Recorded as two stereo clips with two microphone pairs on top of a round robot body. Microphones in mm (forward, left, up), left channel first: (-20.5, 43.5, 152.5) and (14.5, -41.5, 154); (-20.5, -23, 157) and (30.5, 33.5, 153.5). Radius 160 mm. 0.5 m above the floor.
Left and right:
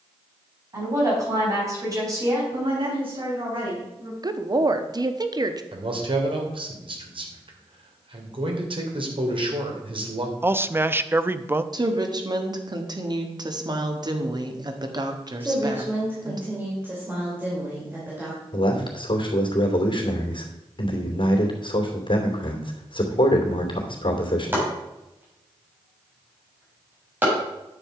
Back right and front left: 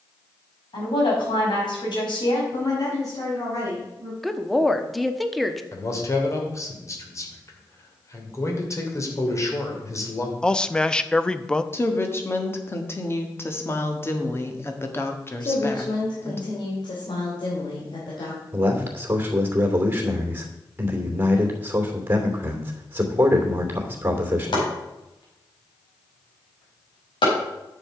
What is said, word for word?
And what a climax for Josiane. Well, my nephew started already. Well, good lord. Do you think you're And whilst you have an opposite mystery inspector, I'm going to take this boat ashore on his luck. I'll smash every bunk. Sir Richmond continued to smile dimly at the doctor's Sir back. Richmond continued to smile dimly at the doctor. The left socialist revolutionaries and the United Social Democrats supported Martov's proposition.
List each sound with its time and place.
0.7 s a woman speaking: 120° right, 5 m
2.5 s a woman speaking: 90° right, 5.5 m
4.2 s a woman speaking: 40° right, 1.0 m
5.7 s a man speaking: 85° right, 2.5 m
10.4 s a man speaking: 65° right, 0.7 m
11.7 s a woman speaking: 80° right, 1.8 m
15.4 s a woman speaking: 135° right, 3 m
18.5 s a man speaking: 110° left, 3 m
24.5 s chopping: 135° right, 4.5 m